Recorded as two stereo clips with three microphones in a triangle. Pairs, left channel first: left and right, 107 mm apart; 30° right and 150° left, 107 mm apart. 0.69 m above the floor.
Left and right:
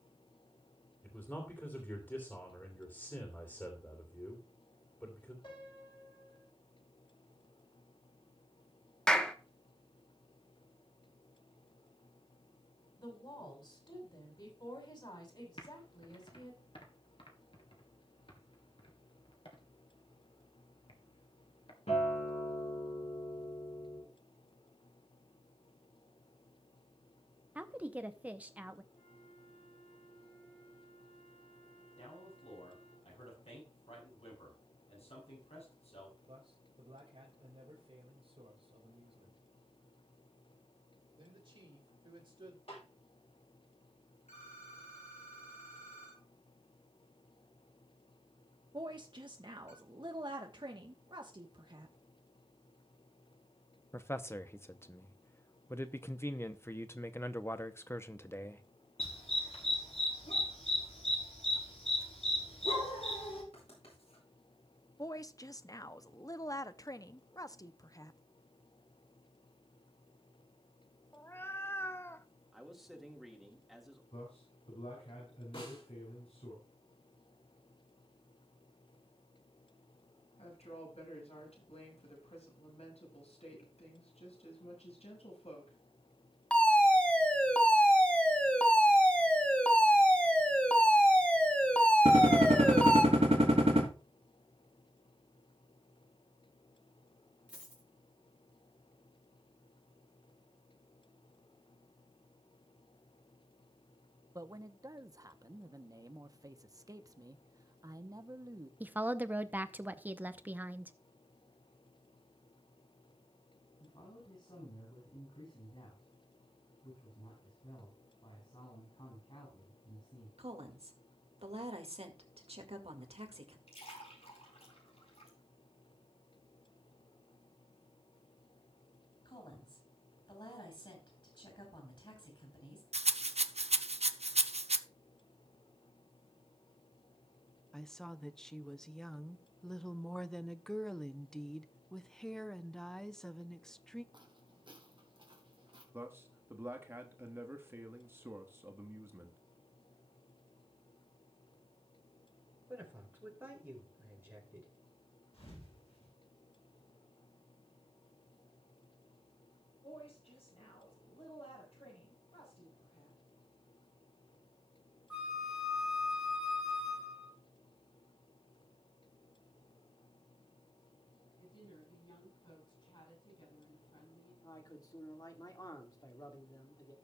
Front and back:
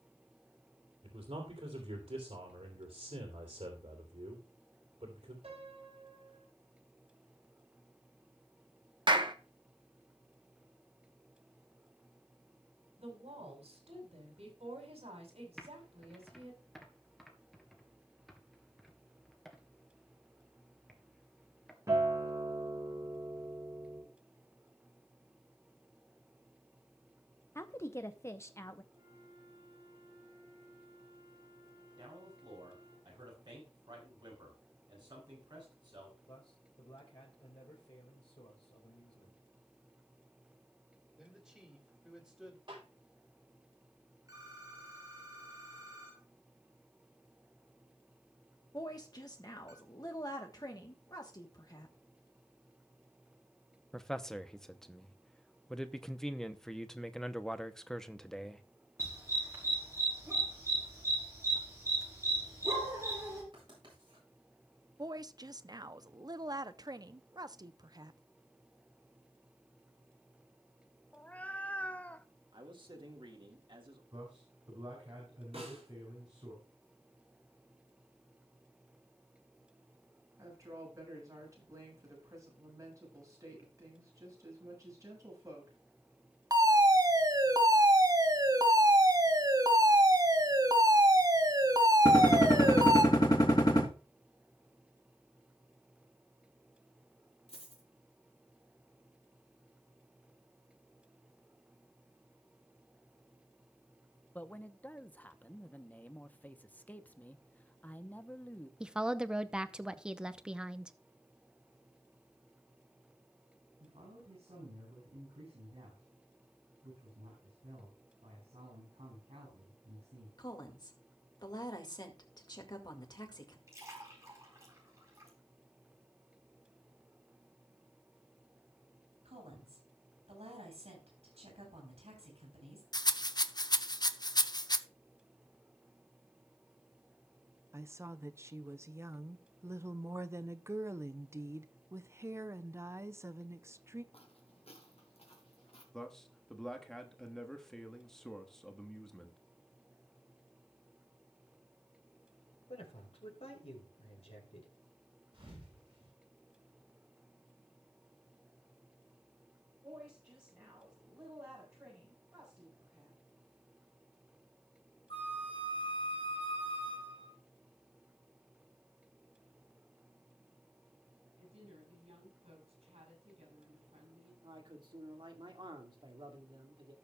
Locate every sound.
1.0 s a man speaking: 160° left, 3 m
5.4 s a piano: 130° left, 5.5 m
9.1 s a clap: 170° left, 1.0 m
13.0 s a woman speaking: 130° left, 6 m
15.6 s typing on a keyboard: 60° left, 2.0 m
21.9 s a guitar: 95° left, 6 m
27.6 s a woman speaking: 30° right, 0.6 m
28.9 s a flute: 95° left, 6.5 m
32.0 s a man speaking: 105° left, 8 m
36.3 s a man speaking: 60° right, 4 m
41.2 s a man speaking: 115° right, 2.5 m
42.7 s a snare drum: 110° left, 9 m
44.3 s a phone ringing: 95° left, 2.5 m
48.7 s a woman speaking: 70° right, 1.1 m
53.9 s a man speaking: 50° left, 0.7 m
59.0 s a dog barking: 85° left, 5.5 m
63.5 s writing: 110° left, 8.5 m
65.0 s a woman speaking: 125° left, 0.6 m
71.1 s a cat meowing: 40° left, 0.5 m
72.5 s a man speaking: straight behind, 1.6 m
74.1 s a man speaking: 100° left, 6 m
75.5 s a snare drum: 125° left, 8 m
80.4 s a woman speaking: 95° left, 7.5 m
86.5 s a fire alarm: 165° left, 1.8 m
92.0 s a gunshot: 80° right, 3.5 m
97.5 s a dropped coin: 10° right, 4 m
104.3 s a man speaking: 90° right, 0.8 m
108.8 s a woman speaking: 135° right, 0.7 m
113.8 s a man speaking: 130° left, 8 m
120.4 s a woman speaking: 80° right, 2 m
123.7 s a splash: 90° left, 4 m
129.2 s a woman speaking: 130° left, 8 m
132.9 s a rattle: 80° right, 0.6 m
137.7 s a woman speaking: 170° left, 0.6 m
144.1 s footsteps: 50° right, 1.8 m; by 145.8 s 55° right, 3.5 m
145.9 s a man speaking: 110° right, 1.1 m
152.7 s a man speaking: 20° right, 4.5 m
155.3 s a thud: 110° left, 8.5 m
159.8 s a woman speaking: 85° left, 6 m
165.1 s a flute: 10° right, 4 m
171.4 s a woman speaking: 130° left, 8.5 m
174.4 s a man speaking: 130° left, 1.8 m